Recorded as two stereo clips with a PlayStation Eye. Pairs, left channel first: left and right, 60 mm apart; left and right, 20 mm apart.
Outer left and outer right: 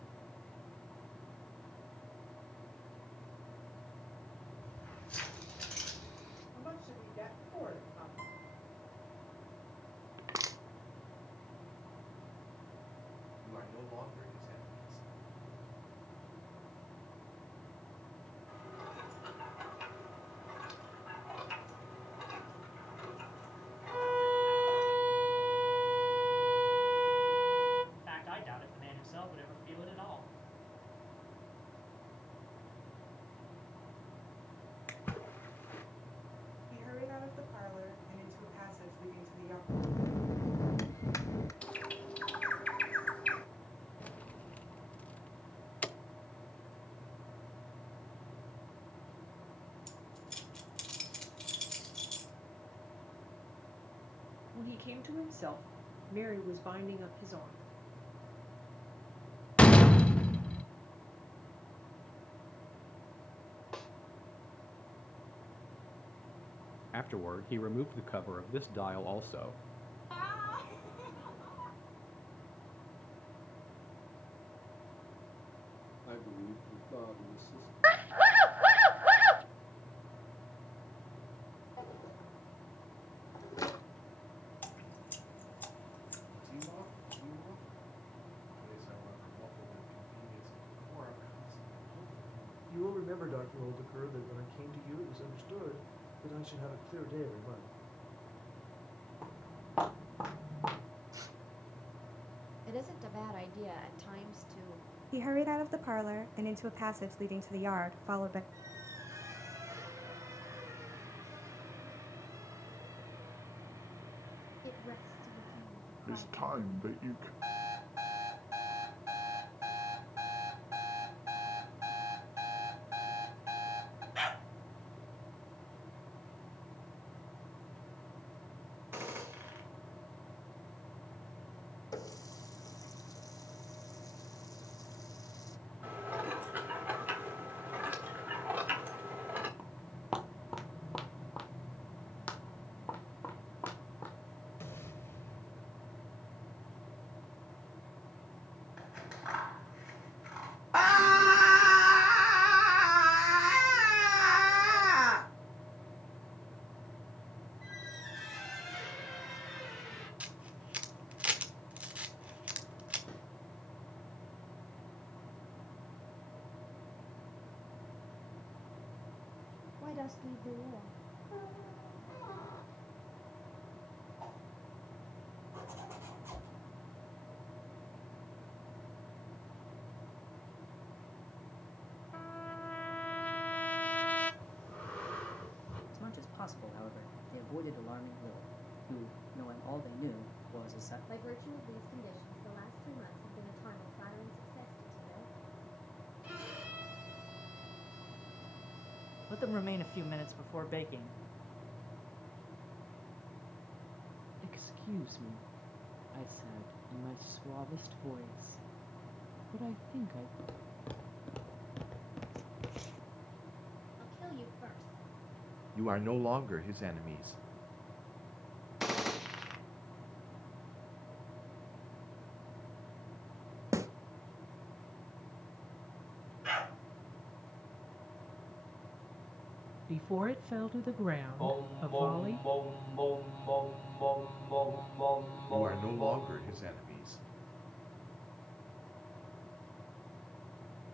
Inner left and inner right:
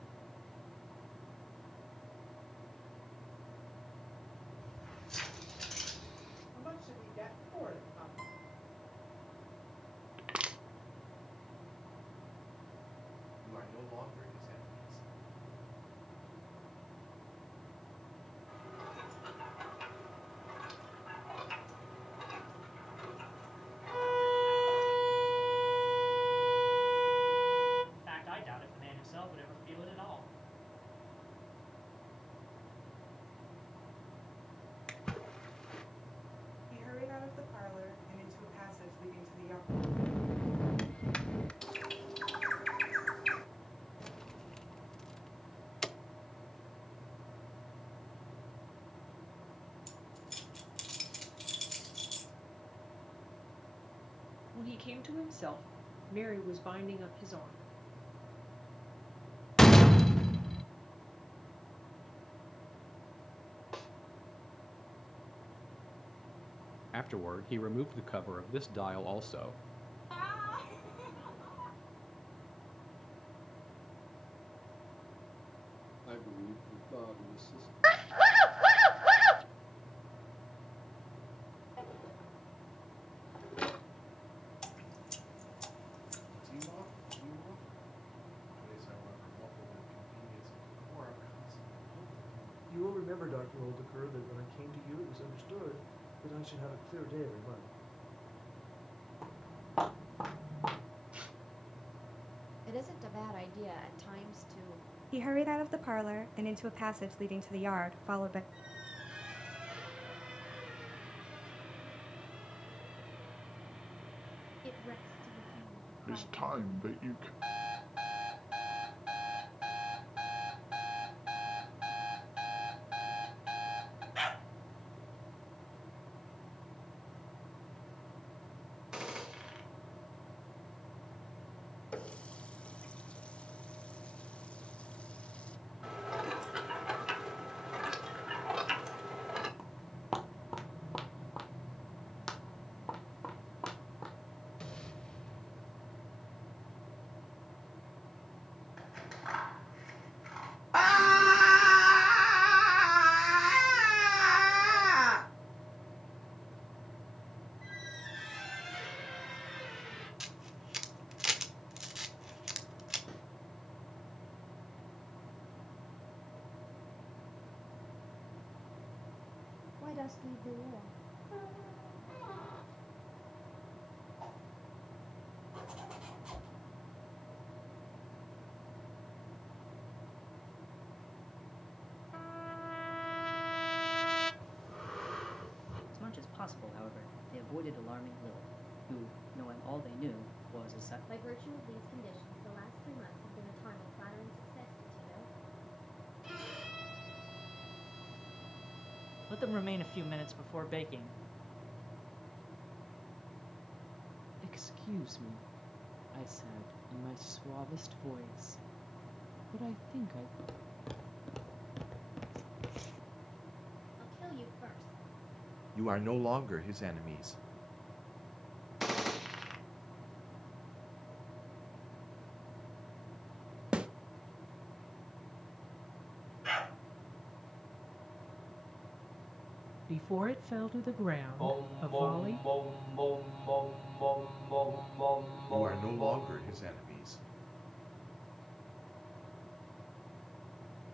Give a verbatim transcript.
How much did we get for it? You are no longer his enemies. In fact, I doubt if the man himself would ever feel it at all. He hurried out of the parlor and into a passage leading to the yard. When he came to himself, Mary was binding up his arm. Afterward, he removed the cover of this dial also. I believe that God will assist me. What do you offer? What do you offer? Joyce, however, muffled in convenience and decorum, constantly poked at him. You will remember, Doctor Oldacre, that when I came to you, it was understood that I should have a clear day every month. It isn't a bad idea at times to... He hurried out of the parlor and into a passage leading to the yard, followed by... It rests within the... It's time that you... Why dost leave the war? As much as possible, however, they avoided alarming Lilith, who, knowing all they knew, was a set. By virtue of these conditions, the last three months have been a time of flattering successes, you know? Let them remain a few minutes before baking. Excuse me, I said in my suavest voice, but I think I... I'll kill you first. You are no longer his enemies. Before it fell to the ground, a volley... You are no longer his enemies.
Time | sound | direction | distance
4.6 | keys jangling | 25° left (ahead or behind) | 3.5 m
6.5 | a woman speaking | 30° left (ahead or behind) | 3 m
8.2 | a guitar | 25° right (ahead or behind) | 5.5 m
10.2 | crushing | 70° right (ahead or behind) | 0.6 m
13.4 | a man speaking | 10° right (ahead or behind) | 4.5 m
18.5 | dishes clattering | 10° right (ahead or behind) | 4.5 m
23.9 | a violin | 25° right (ahead or behind) | 0.8 m
27.9 | a man speaking | 15° left (ahead or behind) | 5.5 m
34.9 | a splash | 30° left (ahead or behind) | 1.5 m
36.7 | a woman speaking | 35° right (ahead or behind) | 3.5 m
39.7 | a bell | 55° left (ahead or behind) | 0.8 m
41.6 | a bird | 20° left (ahead or behind) | 0.8 m
44.0 | keys jangling | 25° left (ahead or behind) | 0.5 m
49.9 | keys jangling | 10° left (ahead or behind) | 1.9 m
54.5 | a woman speaking | 40° right (ahead or behind) | 2.0 m
59.6 | a door slam | 20° left (ahead or behind) | 0.7 m
63.7 | a snare drum | 10° left (ahead or behind) | 0.8 m
66.9 | a man speaking | 30° left (ahead or behind) | 0.7 m
70.1 | laughter | 15° left (ahead or behind) | 1.0 m
76.0 | a man speaking | 35° left (ahead or behind) | 1.8 m
77.8 | a scream | 30° right (ahead or behind) | 0.7 m
81.8 | a drawer | 70° left (ahead or behind) | 1.3 m
84.6 | dripping | 30° left (ahead or behind) | 1.0 m
86.3 | a man speaking | 20° right (ahead or behind) | 4 m
92.7 | a man speaking | 15° right (ahead or behind) | 3 m
99.2 | footsteps | 20° right (ahead or behind) | 4.5 m
101.1 | tearing paper | 75° right (ahead or behind) | 1.8 m
102.7 | a woman speaking | 15° right (ahead or behind) | 1.6 m
105.1 | a woman speaking | 50° right (ahead or behind) | 0.9 m
108.5 | a squeak | 55° right (ahead or behind) | 1.7 m
114.6 | a woman speaking | 60° left (ahead or behind) | 1.4 m
116.1 | a man speaking | 50° right (ahead or behind) | 0.8 m
117.4 | an alarm clock | 55° right (ahead or behind) | 3 m
124.2 | a dog barking | 5° right (ahead or behind) | 1.4 m
128.9 | a gunshot | 40° right (ahead or behind) | 2.5 m
131.9 | a running tap | 85° left | 0.6 m
135.8 | dishes clattering | 30° right (ahead or behind) | 1.3 m
139.6 | footsteps | 25° right (ahead or behind) | 0.9 m
144.6 | an explosion | 40° left (ahead or behind) | 0.8 m
148.8 | scissors | 5° right (ahead or behind) | 5 m
150.7 | a scream | 15° right (ahead or behind) | 2.0 m
157.6 | a squeak | 5° left (ahead or behind) | 2.5 m
160.2 | a camera shutter | 20° right (ahead or behind) | 1.2 m
163.1 | a snare drum | 15° left (ahead or behind) | 5 m
169.8 | a woman speaking | 10° right (ahead or behind) | 1.2 m
171.3 | a squeak | 60° left (ahead or behind) | 1.7 m
174.2 | a whoosh | 10° right (ahead or behind) | 2.5 m
175.5 | a zipper | 40° right (ahead or behind) | 3.5 m
182.1 | a trumpet | 25° left (ahead or behind) | 0.5 m
184.4 | breathing | 15° left (ahead or behind) | 3.5 m
185.9 | a man speaking | 60° left (ahead or behind) | 1.3 m
191.1 | a woman speaking | 45° left (ahead or behind) | 1.4 m
196.2 | a violin | 20° right (ahead or behind) | 4 m
199.3 | a man speaking | 40° left (ahead or behind) | 0.7 m
204.4 | a woman speaking | 30° right (ahead or behind) | 0.7 m
210.4 | footsteps | 25° left (ahead or behind) | 1.3 m
214.0 | a woman speaking | 5° right (ahead or behind) | 1.3 m
215.8 | a man speaking | 25° right (ahead or behind) | 0.6 m
218.8 | a gunshot | 5° right (ahead or behind) | 1.2 m
223.7 | a snare drum | 55° right (ahead or behind) | 0.8 m
226.4 | a dog barking | 10° right (ahead or behind) | 5 m
229.9 | a woman speaking | 20° right (ahead or behind) | 0.8 m
231.4 | singing | 20° left (ahead or behind) | 4 m
235.5 | a man speaking | 20° right (ahead or behind) | 1.9 m